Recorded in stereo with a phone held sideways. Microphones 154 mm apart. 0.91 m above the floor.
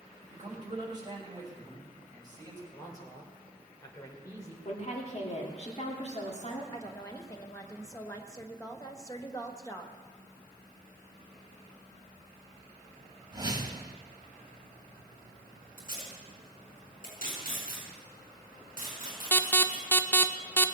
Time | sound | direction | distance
0.3 | a man speaking | 30° right (ahead or behind) | 5.5 m
2.7 | a man speaking | 20° left (ahead or behind) | 3 m
4.7 | a woman speaking | 45° left (ahead or behind) | 2.5 m
6.7 | a woman speaking | 20° left (ahead or behind) | 1.3 m
13.3 | a whoosh | 30° right (ahead or behind) | 1.3 m
15.8 | tape being pulled | 65° left (ahead or behind) | 5.5 m
19.3 | an alarm | 15° left (ahead or behind) | 0.6 m